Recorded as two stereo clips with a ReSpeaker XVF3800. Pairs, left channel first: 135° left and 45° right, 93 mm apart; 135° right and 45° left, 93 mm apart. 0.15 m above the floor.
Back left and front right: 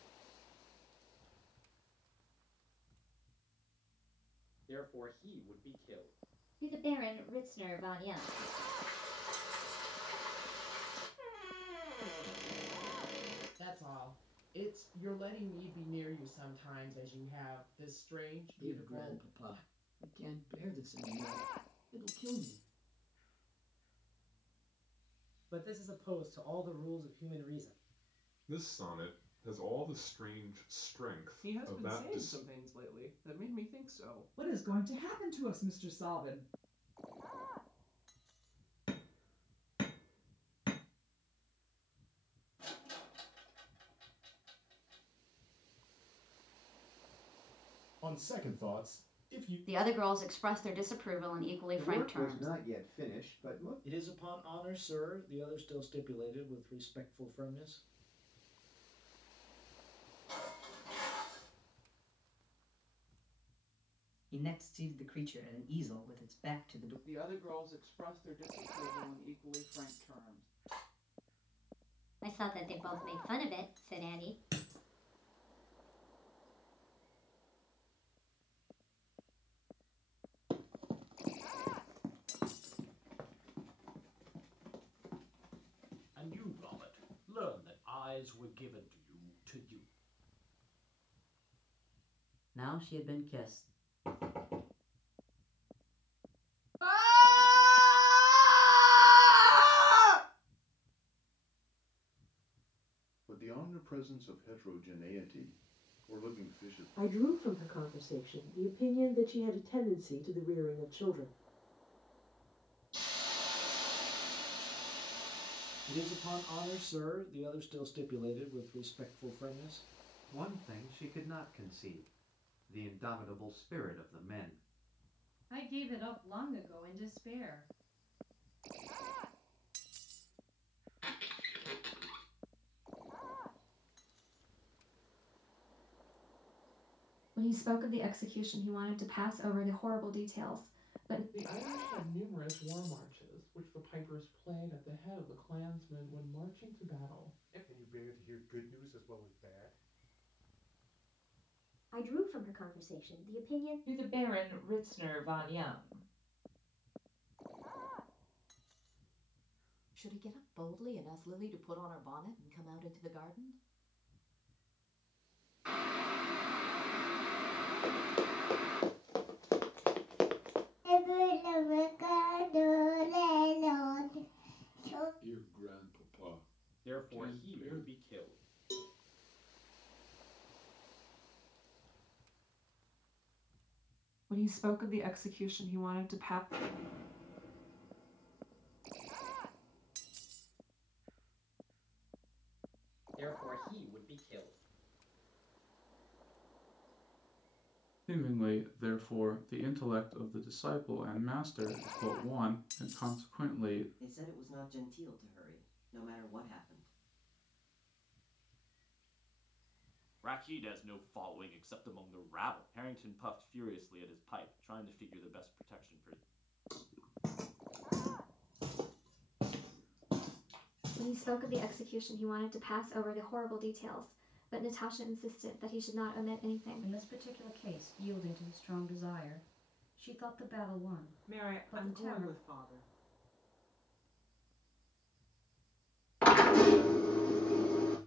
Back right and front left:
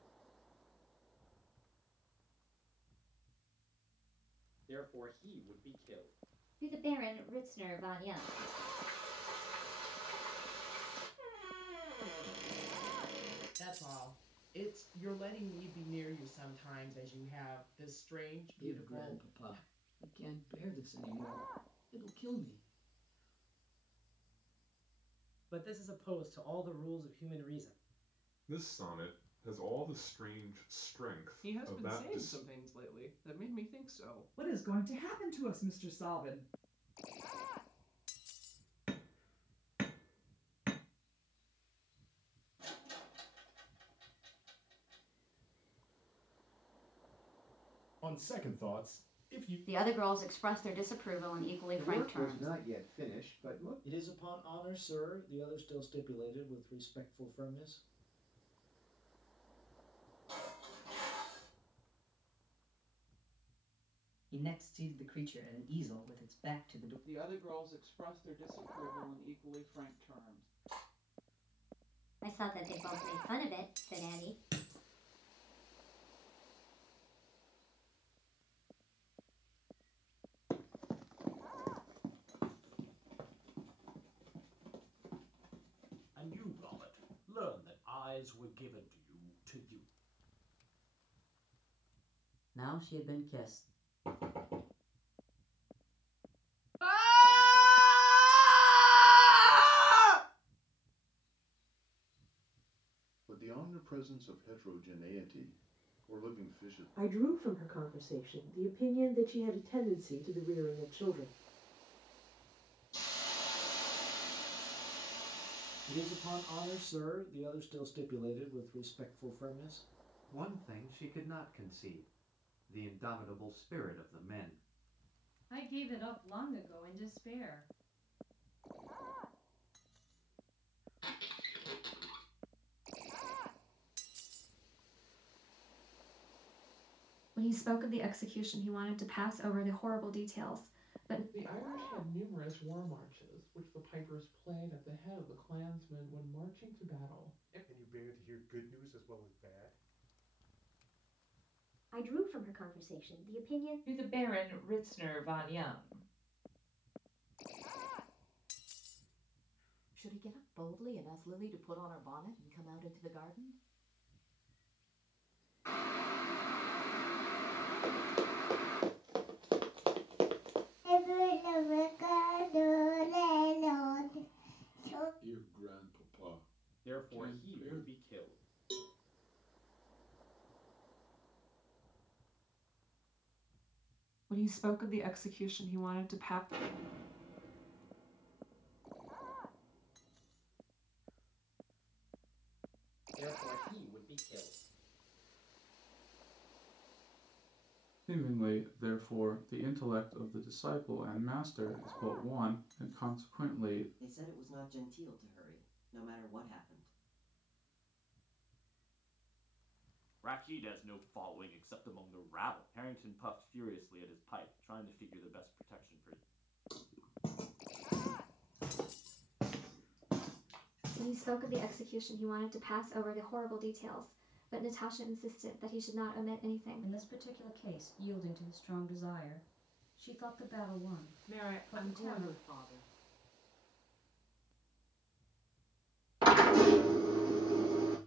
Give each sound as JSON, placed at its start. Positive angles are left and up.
{"t": 4.7, "sound": "a man speaking", "azimuth_deg": 90, "distance_m": 1.9}
{"t": 6.6, "sound": "a woman speaking", "azimuth_deg": 95, "distance_m": 3.0}
{"t": 8.2, "sound": "frying", "azimuth_deg": 45, "distance_m": 3.0}
{"t": 11.2, "sound": "a squeak", "azimuth_deg": 45, "distance_m": 1.0}
{"t": 13.6, "sound": "a woman speaking", "azimuth_deg": -50, "distance_m": 3.0}
{"t": 18.6, "sound": "a man speaking", "azimuth_deg": -75, "distance_m": 1.5}
{"t": 25.5, "sound": "a man speaking", "azimuth_deg": -35, "distance_m": 1.4}
{"t": 28.5, "sound": "a man speaking", "azimuth_deg": -5, "distance_m": 2.5}
{"t": 31.4, "sound": "a woman speaking", "azimuth_deg": -60, "distance_m": 1.1}
{"t": 34.4, "sound": "a woman speaking", "azimuth_deg": -65, "distance_m": 2.5}
{"t": 38.9, "sound": "hammering", "azimuth_deg": 120, "distance_m": 1.3}
{"t": 42.6, "sound": "a rattle", "azimuth_deg": 55, "distance_m": 3.0}
{"t": 48.0, "sound": "a man speaking", "azimuth_deg": -65, "distance_m": 2.0}
{"t": 49.7, "sound": "a woman speaking", "azimuth_deg": -110, "distance_m": 1.1}
{"t": 51.8, "sound": "a man speaking", "azimuth_deg": 80, "distance_m": 2.0}
{"t": 53.8, "sound": "a man speaking", "azimuth_deg": -125, "distance_m": 1.7}
{"t": 60.3, "sound": "dishes clattering", "azimuth_deg": 50, "distance_m": 3.5}
{"t": 64.3, "sound": "a man speaking", "azimuth_deg": 50, "distance_m": 4.0}
{"t": 67.0, "sound": "a woman speaking", "azimuth_deg": 60, "distance_m": 2.0}
{"t": 70.7, "sound": "cutlery clinking", "azimuth_deg": 45, "distance_m": 3.0}
{"t": 72.2, "sound": "a woman speaking", "azimuth_deg": -160, "distance_m": 1.1}
{"t": 74.5, "sound": "a dropped coin", "azimuth_deg": 5, "distance_m": 1.1}
{"t": 80.5, "sound": "running footsteps", "azimuth_deg": -70, "distance_m": 0.6}
{"t": 86.2, "sound": "a man speaking", "azimuth_deg": 15, "distance_m": 1.5}
{"t": 92.5, "sound": "a man speaking", "azimuth_deg": -160, "distance_m": 1.3}
{"t": 94.0, "sound": "knocking", "azimuth_deg": 40, "distance_m": 3.0}
{"t": 96.8, "sound": "a shout", "azimuth_deg": -30, "distance_m": 1.3}
{"t": 103.3, "sound": "a man speaking", "azimuth_deg": 70, "distance_m": 2.5}
{"t": 107.0, "sound": "a woman speaking", "azimuth_deg": 95, "distance_m": 1.9}
{"t": 112.9, "sound": "a hiss", "azimuth_deg": -80, "distance_m": 1.4}
{"t": 115.9, "sound": "a man speaking", "azimuth_deg": 25, "distance_m": 1.3}
{"t": 120.3, "sound": "a man speaking", "azimuth_deg": 10, "distance_m": 1.4}
{"t": 125.5, "sound": "a woman speaking", "azimuth_deg": -90, "distance_m": 2.0}
{"t": 131.0, "sound": "a squeak", "azimuth_deg": -150, "distance_m": 1.2}
{"t": 137.4, "sound": "a woman speaking", "azimuth_deg": -35, "distance_m": 1.7}
{"t": 141.3, "sound": "a woman speaking", "azimuth_deg": 85, "distance_m": 3.5}
{"t": 147.7, "sound": "a man speaking", "azimuth_deg": 90, "distance_m": 2.5}
{"t": 151.9, "sound": "a woman speaking", "azimuth_deg": 105, "distance_m": 1.8}
{"t": 153.9, "sound": "a woman speaking", "azimuth_deg": -50, "distance_m": 2.5}
{"t": 160.0, "sound": "a woman speaking", "azimuth_deg": 35, "distance_m": 1.6}
{"t": 165.7, "sound": "boiling", "azimuth_deg": -115, "distance_m": 1.0}
{"t": 167.8, "sound": "running footsteps", "azimuth_deg": 105, "distance_m": 2.0}
{"t": 170.8, "sound": "singing", "azimuth_deg": 180, "distance_m": 1.4}
{"t": 175.2, "sound": "a man speaking", "azimuth_deg": 50, "distance_m": 3.0}
{"t": 176.8, "sound": "a man speaking", "azimuth_deg": -150, "distance_m": 1.1}
{"t": 178.7, "sound": "a cowbell", "azimuth_deg": 75, "distance_m": 0.9}
{"t": 184.3, "sound": "a woman speaking", "azimuth_deg": -75, "distance_m": 1.0}
{"t": 186.5, "sound": "an explosion", "azimuth_deg": 70, "distance_m": 3.0}
{"t": 193.2, "sound": "a man speaking", "azimuth_deg": -110, "distance_m": 2.5}
{"t": 198.1, "sound": "a man speaking", "azimuth_deg": 40, "distance_m": 1.4}
{"t": 204.0, "sound": "a man speaking", "azimuth_deg": 50, "distance_m": 3.0}
{"t": 210.2, "sound": "a man speaking", "azimuth_deg": -150, "distance_m": 1.0}
{"t": 216.7, "sound": "footsteps", "azimuth_deg": -160, "distance_m": 0.8}
{"t": 221.0, "sound": "a woman speaking", "azimuth_deg": 65, "distance_m": 2.0}
{"t": 226.8, "sound": "a woman speaking", "azimuth_deg": -160, "distance_m": 1.5}
{"t": 231.3, "sound": "a woman speaking", "azimuth_deg": -80, "distance_m": 1.8}
{"t": 236.2, "sound": "a drill", "azimuth_deg": 60, "distance_m": 3.0}